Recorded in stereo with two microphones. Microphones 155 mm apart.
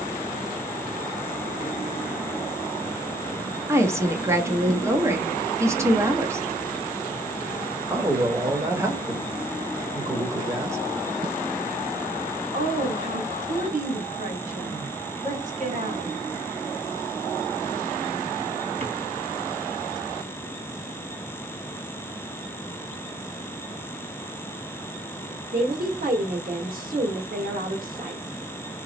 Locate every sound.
3.7 s a woman speaking: 20° right (ahead or behind), 0.8 m
7.9 s a man speaking: 20° right (ahead or behind), 1.0 m
12.5 s a woman speaking: 55° right (ahead or behind), 2 m
18.8 s a drawer: 45° right (ahead or behind), 2 m
25.5 s a woman speaking: 65° right (ahead or behind), 1.6 m